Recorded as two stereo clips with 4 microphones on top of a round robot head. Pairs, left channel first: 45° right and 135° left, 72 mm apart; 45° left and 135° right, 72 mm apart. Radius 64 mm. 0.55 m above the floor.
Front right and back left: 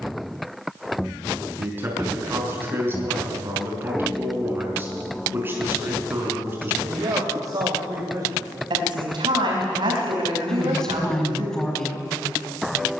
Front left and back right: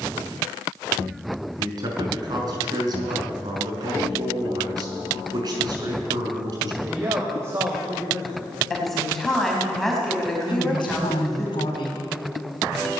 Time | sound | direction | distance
1.6 | a man speaking | 165° right | 6 m
6.8 | a man speaking | 170° left | 3.5 m
8.7 | a woman speaking | 130° left | 5 m
10.5 | a woman speaking | 30° left | 4 m